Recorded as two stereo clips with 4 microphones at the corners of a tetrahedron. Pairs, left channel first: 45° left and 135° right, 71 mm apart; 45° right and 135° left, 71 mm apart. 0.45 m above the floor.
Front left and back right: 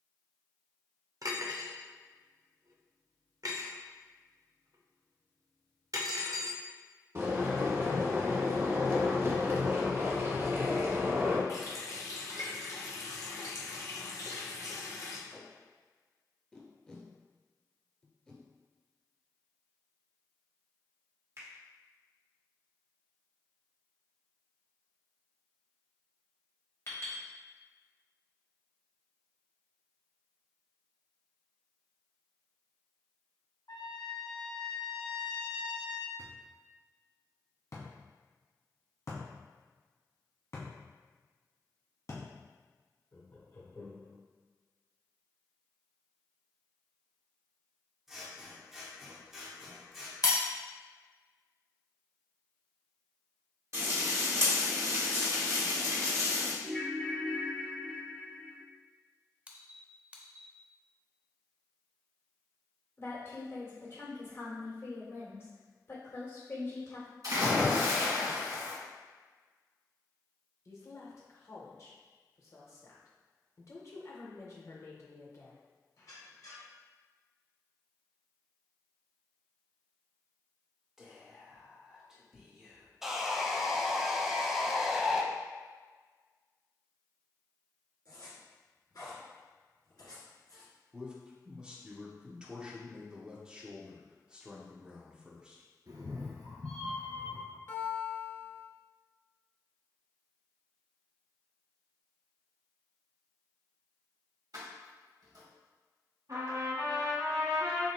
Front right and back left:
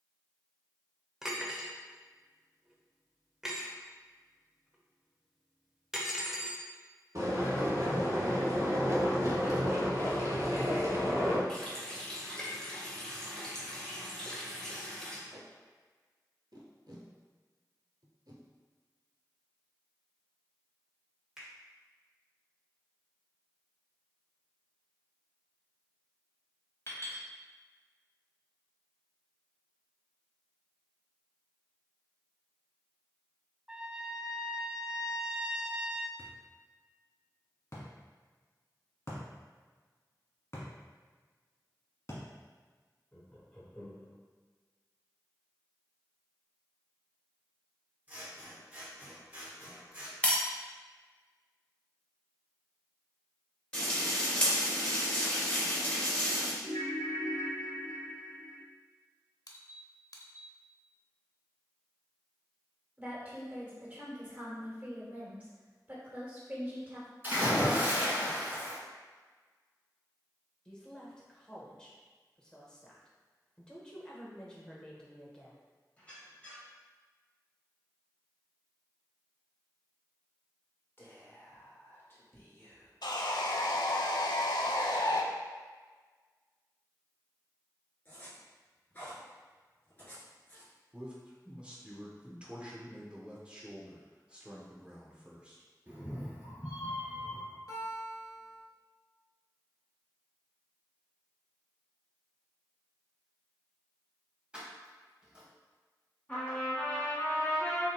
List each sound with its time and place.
1.2 s cutlery clinking: 140° right, 0.7 m
7.2 s boiling: 175° left, 1.3 m
11.5 s a running tap: 30° left, 1.1 m
15.3 s tape being pulled: 125° left, 1.2 m
21.4 s a finger snap: 145° right, 1.4 m
26.9 s a clink: 5° left, 1.5 m
33.7 s a trumpet: 60° left, 0.5 m
36.2 s a thud: 5° left, 1.3 m
43.1 s laughter: 25° left, 1.4 m
48.1 s scissors: 150° left, 1.1 m
50.2 s breaking glass: 25° left, 0.9 m
53.7 s frying: 115° right, 1.6 m
56.6 s a ringtone: 30° right, 1.4 m
59.5 s a squeak: 65° right, 0.6 m
63.0 s a woman speaking: 70° left, 1.9 m
67.2 s a splash: 165° right, 1.9 m
70.7 s a woman speaking: 30° left, 1.1 m
76.0 s a squeak: 25° left, 1.4 m
81.0 s whispering: 55° right, 1.3 m
83.0 s sawing: 50° right, 0.5 m
88.0 s a zipper: 20° left, 1.9 m
90.9 s a man speaking: 175° left, 0.8 m
95.9 s a cat meowing: 160° right, 1.1 m
97.7 s a guitar: 15° right, 1.5 m
104.5 s keys jangling: 150° right, 1.4 m
106.3 s a trumpet: 115° right, 1.9 m